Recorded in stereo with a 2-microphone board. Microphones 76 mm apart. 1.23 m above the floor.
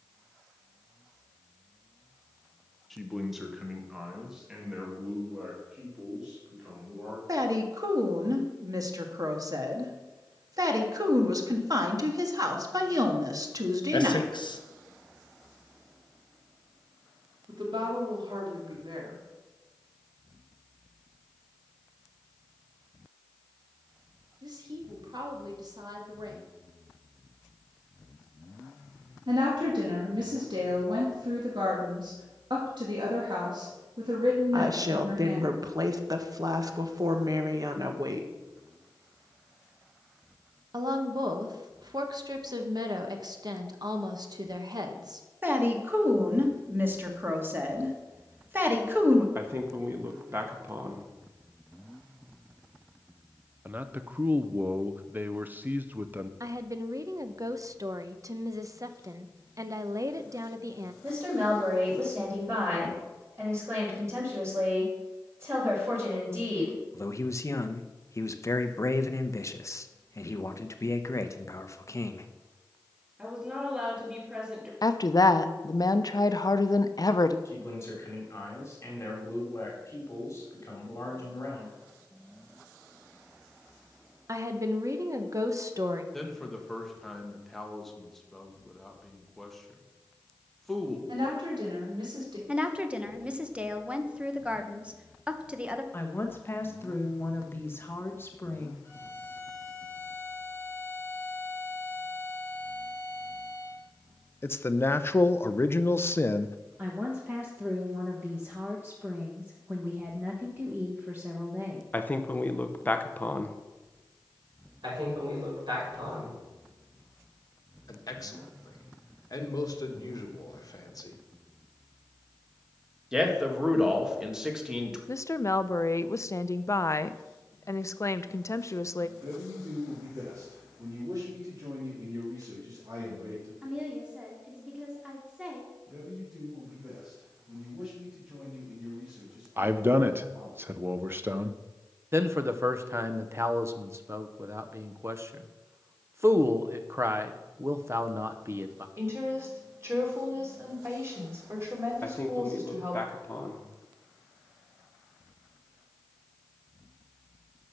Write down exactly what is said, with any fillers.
She blinks her cunning eyes, and their blue-black pupils become larger. Fatty Coon, Mister Crow said. Fatty Coon was confined to his house by illness Tuesday Essex. night. But the battle will hardly be there. This heat will probably decide the rain. And after dinner, Missus Dale went through the gardens up to the other house with a written note. I shall then hand. replace the flask before Mariana wait. Along both, forked strips of meadow extend almost to their heads. Fatty Coon, Mister Crow said. Fatty Coon. I think when we look back upon. And at the cruel woe they were seized with them. I had been reading a ghost story to Missus Sefton, and I laid it down at the end. Mister Melbury was standing by, and exclaimed contemptuously, "Tell her fortune indeed." Though he was young, he was very brave and ambitious, and he wanted to be a great and powerful king. I was not allowed to be present. After that, the man tried harder than ever to. She blinks her cunning eyes, and their blue-black pupils become large and round. I had been reading a ghost story. Then for the first time the talisman spoke without being questioned. Fool! And after dinner, Missus D- And after dinner, Missus Dale went through the gardens, up to the other. I once passed through one of these hard springs. It's the natural, original sin. I once passed through one of these hard springs when we had nothing to eat for several days. I think when we look back upon. I think when we look back upon. An excellent thing, and most unusual, I fancy. Death of Rudolph in sixteen twenty. Mister Melbury was standing by, and exclaimed contemptuously, "Whatever you do will be best. When you wish me to join you in your researches, I am ready to." Amelia said, "It is because I say." Whatever you do will be best. When you wish me to join you in your researches. I've done it, said Wolverstone. Then for the first time the talisman spoke without being questioned. "Fool," it cried, "wilt thou not be advised?" Interest, cheerfulness, and patience are tremendous I think when we look back upon.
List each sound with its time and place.
2.9 s a man speaking: 5° left (ahead or behind), 0.8 m; by 7.2 s 10° right (ahead or behind), 4.5 m
7.3 s a woman speaking: 50° right (ahead or behind), 1.6 m
13.9 s a man speaking: 85° left, 1.3 m
17.5 s a woman speaking: 75° right (ahead or behind), 2.5 m
24.4 s a woman speaking: 65° right (ahead or behind), 2.5 m
29.3 s a woman speaking: 70° right (ahead or behind), 2 m
34.5 s a woman speaking: 55° right (ahead or behind), 1.3 m
40.7 s a woman speaking: 60° right (ahead or behind), 1.5 m
45.4 s a woman speaking: 30° right (ahead or behind), 1.8 m
49.4 s a man speaking: 30° right (ahead or behind), 1.1 m
53.6 s a man speaking: 25° right (ahead or behind), 0.8 m
56.4 s a woman speaking: 45° right (ahead or behind), 0.9 m
61.0 s a woman speaking: 35° right (ahead or behind), 4.5 m
66.9 s a man speaking: 40° left (ahead or behind), 0.9 m
73.2 s a woman speaking: 10° right (ahead or behind), 4.5 m
74.8 s a woman speaking: 55° left (ahead or behind), 0.7 m
77.5 s a man speaking: 40° left (ahead or behind), 3 m
84.3 s a woman speaking: 40° right (ahead or behind), 1.3 m
86.1 s a man speaking: 5° left (ahead or behind), 1.7 m
91.1 s a woman speaking: 80° right, 3.5 m
92.5 s a woman speaking: 15° right (ahead or behind), 1.2 m
95.9 s a woman speaking: 30° left (ahead or behind), 1.3 m
98.8 s a violin: 35° left (ahead or behind), 5.5 m
104.4 s a man speaking: 30° left (ahead or behind), 0.6 m
106.8 s a woman speaking: 25° right (ahead or behind), 1.4 m
111.9 s a man speaking: 25° left (ahead or behind), 0.8 m
114.8 s a man speaking: 75° right (ahead or behind), 6 m
117.9 s a man speaking: 50° left (ahead or behind), 1.6 m
123.1 s a man speaking: 5° right (ahead or behind), 1.7 m
125.1 s a woman speaking: 40° left (ahead or behind), 0.5 m
129.2 s a man speaking: 50° right (ahead or behind), 3 m
133.6 s a woman speaking: 15° right (ahead or behind), 2.5 m
135.9 s a man speaking: 20° right (ahead or behind), 6 m
139.6 s a man speaking: 30° right (ahead or behind), 0.7 m
142.1 s a man speaking: 35° right (ahead or behind), 0.8 m
149.0 s a woman speaking: 35° right (ahead or behind), 3 m
152.0 s a man speaking: 25° left (ahead or behind), 1.1 m